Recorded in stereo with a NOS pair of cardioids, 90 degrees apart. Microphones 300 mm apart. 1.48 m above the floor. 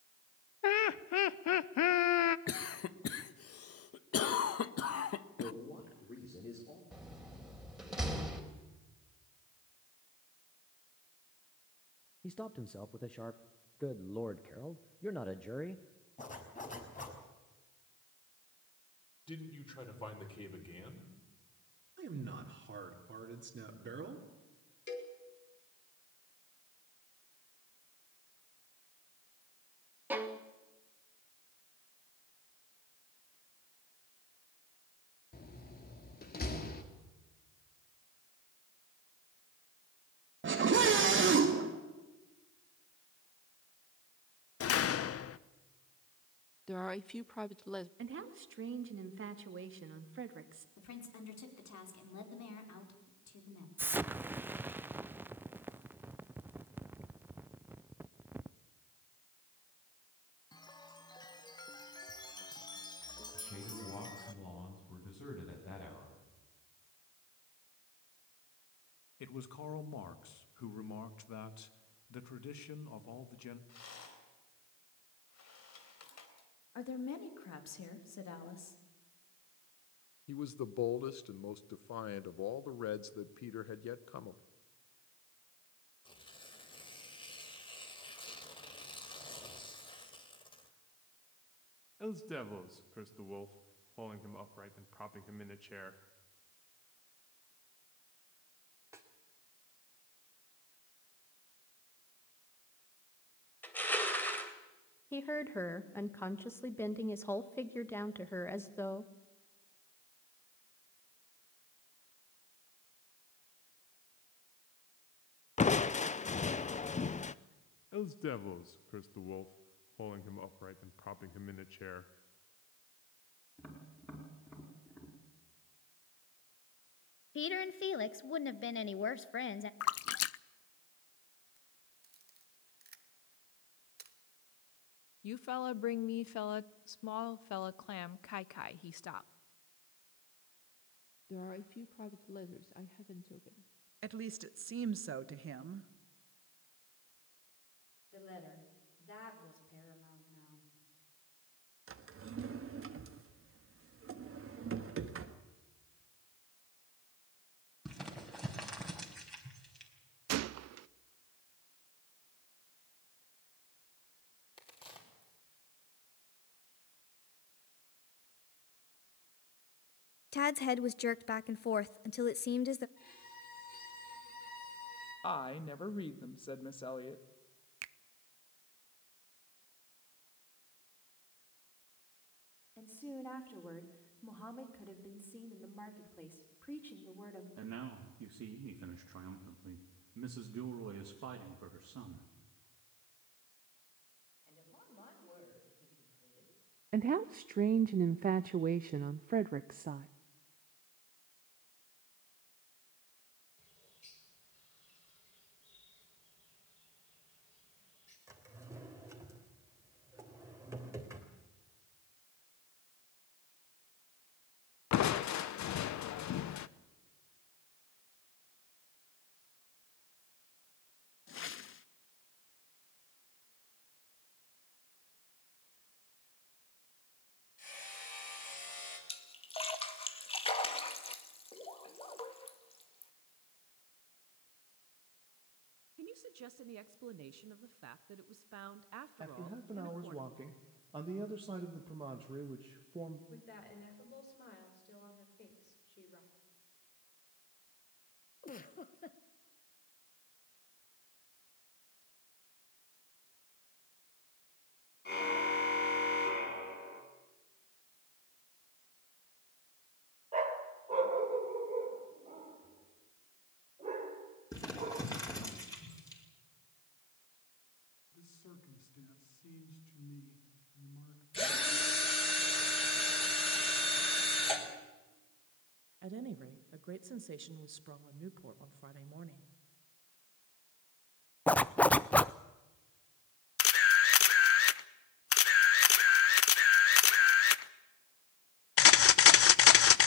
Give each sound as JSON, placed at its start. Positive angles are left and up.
{"t": 0.6, "sound": "laughter", "azimuth_deg": 65, "distance_m": 0.7}
{"t": 2.5, "sound": "a cough", "azimuth_deg": 55, "distance_m": 1.3}
{"t": 5.4, "sound": "a man speaking", "azimuth_deg": 35, "distance_m": 5.0}
{"t": 6.9, "sound": "a door slam", "azimuth_deg": 0, "distance_m": 4.5}
{"t": 12.2, "sound": "a man speaking", "azimuth_deg": 5, "distance_m": 1.0}
{"t": 16.2, "sound": "a zipper", "azimuth_deg": 25, "distance_m": 5.5}
{"t": 19.3, "sound": "a man speaking", "azimuth_deg": 15, "distance_m": 5.5}
{"t": 22.0, "sound": "a man speaking", "azimuth_deg": -40, "distance_m": 3.5}
{"t": 24.9, "sound": "a cowbell", "azimuth_deg": 35, "distance_m": 4.0}
{"t": 30.1, "sound": "a violin", "azimuth_deg": -5, "distance_m": 2.5}
{"t": 35.3, "sound": "a door slam", "azimuth_deg": 30, "distance_m": 3.0}
{"t": 40.4, "sound": "a scream", "azimuth_deg": -40, "distance_m": 2.5}
{"t": 44.6, "sound": "a door slam", "azimuth_deg": 50, "distance_m": 0.8}
{"t": 46.7, "sound": "a woman speaking", "azimuth_deg": 0, "distance_m": 0.6}
{"t": 48.0, "sound": "a woman speaking", "azimuth_deg": -40, "distance_m": 2.5}
{"t": 50.8, "sound": "a woman speaking", "azimuth_deg": 60, "distance_m": 5.0}
{"t": 53.8, "sound": "an explosion", "azimuth_deg": -5, "distance_m": 0.5}
{"t": 60.5, "sound": "a chime", "azimuth_deg": 15, "distance_m": 1.5}
{"t": 63.3, "sound": "a man speaking", "azimuth_deg": 40, "distance_m": 7.0}
{"t": 69.2, "sound": "a man speaking", "azimuth_deg": 70, "distance_m": 1.9}
{"t": 73.7, "sound": "a rattle", "azimuth_deg": 60, "distance_m": 4.0}
{"t": 76.8, "sound": "a woman speaking", "azimuth_deg": 60, "distance_m": 3.5}
{"t": 80.3, "sound": "a man speaking", "azimuth_deg": 70, "distance_m": 1.0}
{"t": 86.0, "sound": "tearing paper", "azimuth_deg": 15, "distance_m": 3.0}
{"t": 92.0, "sound": "a man speaking", "azimuth_deg": 0, "distance_m": 1.6}
{"t": 98.9, "sound": "a snare drum", "azimuth_deg": -10, "distance_m": 3.0}
{"t": 103.6, "sound": "crushing", "azimuth_deg": 5, "distance_m": 3.5}
{"t": 105.1, "sound": "a woman speaking", "azimuth_deg": 10, "distance_m": 1.9}
{"t": 115.6, "sound": "crushing", "azimuth_deg": 25, "distance_m": 0.7}
{"t": 117.9, "sound": "a man speaking", "azimuth_deg": 45, "distance_m": 0.8}
{"t": 123.6, "sound": "tapping", "azimuth_deg": 5, "distance_m": 5.5}
{"t": 127.3, "sound": "a woman speaking", "azimuth_deg": 45, "distance_m": 1.2}
{"t": 129.8, "sound": "a splash", "azimuth_deg": 55, "distance_m": 0.5}
{"t": 132.0, "sound": "a camera shutter", "azimuth_deg": -35, "distance_m": 1.5}
{"t": 135.2, "sound": "a woman speaking", "azimuth_deg": 70, "distance_m": 0.7}
{"t": 141.3, "sound": "a woman speaking", "azimuth_deg": 30, "distance_m": 0.9}
{"t": 144.0, "sound": "a woman speaking", "azimuth_deg": -45, "distance_m": 1.3}
{"t": 148.1, "sound": "a woman speaking", "azimuth_deg": 40, "distance_m": 6.5}
{"t": 151.9, "sound": "a drawer", "azimuth_deg": -50, "distance_m": 1.7}
{"t": 157.8, "sound": "crumpling", "azimuth_deg": 0, "distance_m": 4.5}
{"t": 160.3, "sound": "a gunshot", "azimuth_deg": -60, "distance_m": 0.6}
{"t": 164.6, "sound": "a crack", "azimuth_deg": 15, "distance_m": 5.5}
{"t": 170.3, "sound": "a woman speaking", "azimuth_deg": 35, "distance_m": 0.6}
{"t": 173.0, "sound": "a violin", "azimuth_deg": 30, "distance_m": 8.0}
{"t": 175.2, "sound": "a woman speaking", "azimuth_deg": 15, "distance_m": 1.6}
{"t": 177.8, "sound": "a finger snap", "azimuth_deg": -60, "distance_m": 0.6}
{"t": 182.8, "sound": "a woman speaking", "azimuth_deg": 5, "distance_m": 5.5}
{"t": 187.6, "sound": "a man speaking", "azimuth_deg": -60, "distance_m": 2.5}
{"t": 194.5, "sound": "a woman speaking", "azimuth_deg": 25, "distance_m": 8.5}
{"t": 196.9, "sound": "a woman speaking", "azimuth_deg": -30, "distance_m": 0.6}
{"t": 203.6, "sound": "a bird", "azimuth_deg": 20, "distance_m": 7.0}
{"t": 208.3, "sound": "a drawer", "azimuth_deg": -10, "distance_m": 3.5}
{"t": 214.9, "sound": "crushing", "azimuth_deg": 70, "distance_m": 0.9}
{"t": 221.3, "sound": "a whoosh", "azimuth_deg": 45, "distance_m": 0.7}
{"t": 227.6, "sound": "hammering", "azimuth_deg": 25, "distance_m": 7.5}
{"t": 229.1, "sound": "a splash", "azimuth_deg": 20, "distance_m": 2.0}
{"t": 236.0, "sound": "a woman speaking", "azimuth_deg": -60, "distance_m": 1.0}
{"t": 239.2, "sound": "a man speaking", "azimuth_deg": -15, "distance_m": 2.0}
{"t": 243.3, "sound": "a woman speaking", "azimuth_deg": 35, "distance_m": 7.0}
{"t": 248.4, "sound": "a giggle", "azimuth_deg": 25, "distance_m": 1.3}
{"t": 255.1, "sound": "a car horn", "azimuth_deg": 35, "distance_m": 6.0}
{"t": 260.3, "sound": "a dog barking", "azimuth_deg": -25, "distance_m": 3.0}
{"t": 264.5, "sound": "crumpling", "azimuth_deg": 10, "distance_m": 5.5}
{"t": 268.1, "sound": "a man speaking", "azimuth_deg": 65, "distance_m": 3.5}
{"t": 271.3, "sound": "a drill", "azimuth_deg": 20, "distance_m": 6.0}
{"t": 276.0, "sound": "a woman speaking", "azimuth_deg": -40, "distance_m": 1.7}
{"t": 281.5, "sound": "a zipper", "azimuth_deg": 5, "distance_m": 0.5}
{"t": 283.6, "sound": "a camera shutter", "azimuth_deg": 50, "distance_m": 0.7}